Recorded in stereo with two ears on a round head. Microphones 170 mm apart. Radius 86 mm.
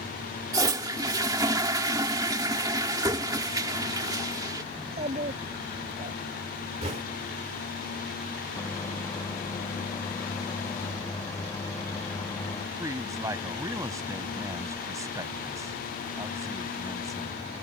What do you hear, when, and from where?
0.5 s a toilet flushing: 20° right (ahead or behind)
4.7 s a child speaking: 35° right (ahead or behind)
6.8 s knocking: 35° right (ahead or behind)
8.6 s a microwave: 15° left (ahead or behind)
12.8 s a woman speaking: 15° right (ahead or behind)